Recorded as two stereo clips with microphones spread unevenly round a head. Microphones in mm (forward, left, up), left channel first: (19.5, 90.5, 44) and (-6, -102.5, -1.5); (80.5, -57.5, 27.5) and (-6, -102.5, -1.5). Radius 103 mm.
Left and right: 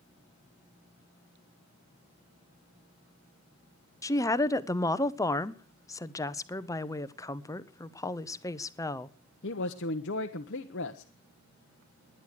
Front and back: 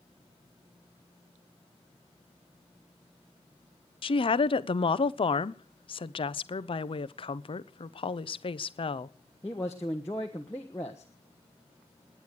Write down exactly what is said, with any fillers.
"She had it at the model farm," said Jasper by way of comfort, for Polly's face fell. "It was to enjoy complete rest."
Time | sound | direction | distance
4.0 | a woman speaking | 10° left | 0.8 m
9.4 | a man speaking | 90° left | 1.1 m